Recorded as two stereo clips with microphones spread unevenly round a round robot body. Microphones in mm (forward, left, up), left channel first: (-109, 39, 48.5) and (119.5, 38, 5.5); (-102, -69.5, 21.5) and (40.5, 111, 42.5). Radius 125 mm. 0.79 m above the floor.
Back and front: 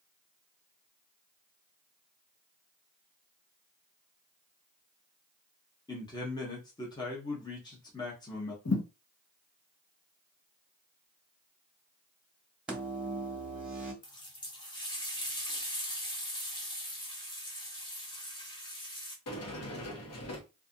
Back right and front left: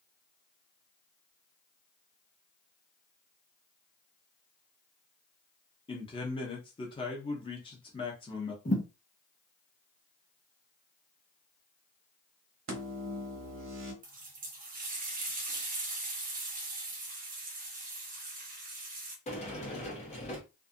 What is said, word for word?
In ten minutes, the tide would reach its maximum.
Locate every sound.
5.9 s a man speaking: 110° right, 0.8 m
8.7 s a thud: 175° left, 1.5 m
12.7 s a microwave: 85° left, 1.1 m
14.0 s a running tap: 105° left, 0.9 m
19.3 s a sliding door: 175° left, 1.0 m